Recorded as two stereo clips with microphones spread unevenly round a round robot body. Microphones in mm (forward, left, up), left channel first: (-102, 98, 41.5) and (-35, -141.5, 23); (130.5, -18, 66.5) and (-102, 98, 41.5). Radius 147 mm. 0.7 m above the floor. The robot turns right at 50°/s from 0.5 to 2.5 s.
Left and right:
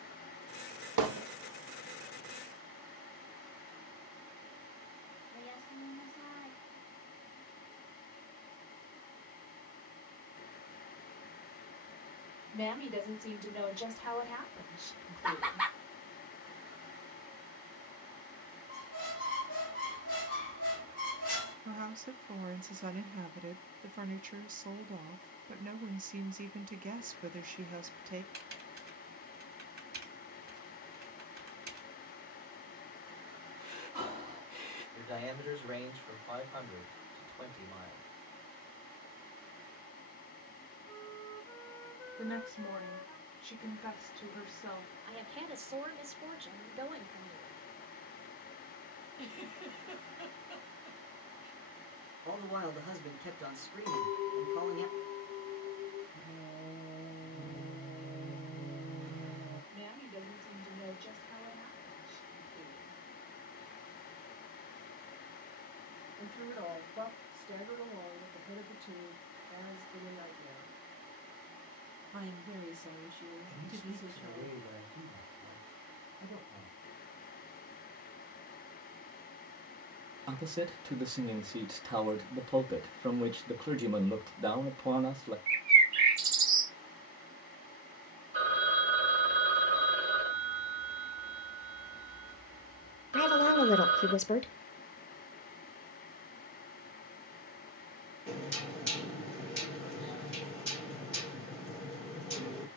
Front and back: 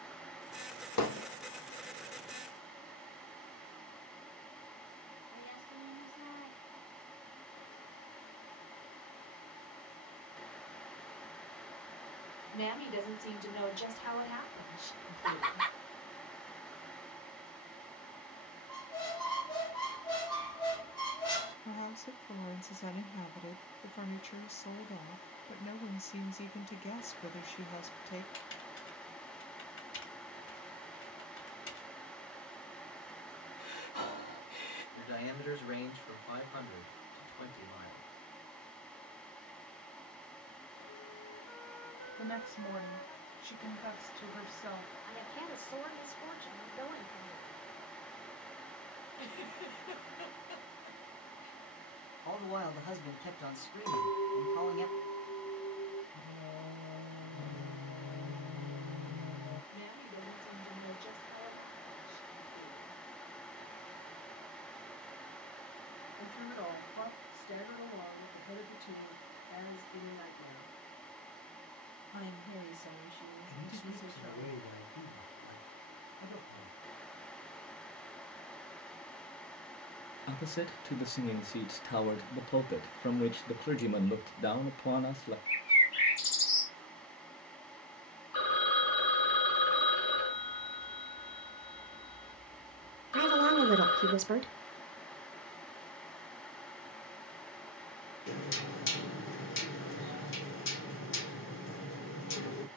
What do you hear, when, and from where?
1.0 s hammering: 65° right, 0.7 m; by 1.3 s 50° right, 0.7 m
5.3 s a woman speaking: 25° left, 3.5 m
12.5 s a woman speaking: 20° left, 3.5 m
15.2 s laughter: 140° right, 1.0 m
18.7 s a squeak: 45° left, 2 m
21.6 s a woman speaking: 85° right, 0.6 m
28.3 s typing on a keyboard: 50° right, 1.2 m
33.6 s breathing: 30° left, 3.5 m
34.9 s a man speaking: straight ahead, 2.5 m
40.9 s a flute: straight ahead, 3 m
42.2 s a woman speaking: 15° left, 2.5 m
45.0 s a woman speaking: 115° right, 0.9 m
49.2 s a giggle: 35° left, 0.9 m
52.2 s a man speaking: 10° right, 2.5 m
53.9 s a clink: 50° left, 1.5 m
56.1 s singing: 20° left, 2.5 m
59.7 s a woman speaking: 20° left, 3.5 m
66.2 s a woman speaking: 5° right, 1.3 m
72.1 s a woman speaking: 25° right, 1.5 m
73.5 s a man speaking: 15° right, 1.2 m
80.3 s a man speaking: 30° right, 0.8 m
85.5 s a bird: 50° right, 0.8 m
88.3 s a phone ringing: 5° right, 1.6 m
93.1 s a woman speaking: 165° left, 0.7 m
98.3 s knocking: 20° left, 1.3 m